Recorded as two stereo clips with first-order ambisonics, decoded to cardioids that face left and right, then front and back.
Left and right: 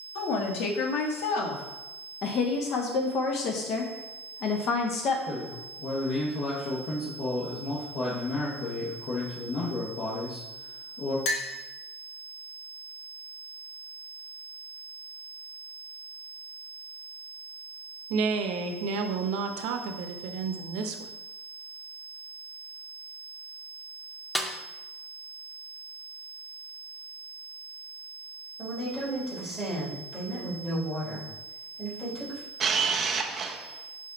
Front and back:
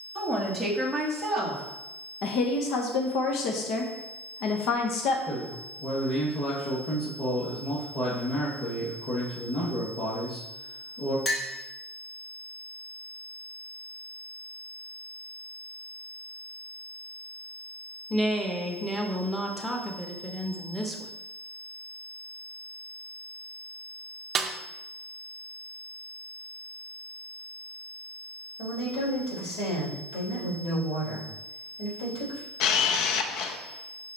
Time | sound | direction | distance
0.1 | a woman speaking | 85° left | 1.7 m
2.2 | a woman speaking | 40° left | 0.9 m
5.3 | a man speaking | 45° left | 1.7 m
11.2 | a clink | 70° left | 1.6 m
18.1 | a woman speaking | 85° right | 0.9 m
24.4 | a snare drum | straight behind | 0.6 m
28.6 | a woman speaking | 5° left | 3.5 m
32.6 | a camera shutter | 25° right | 0.6 m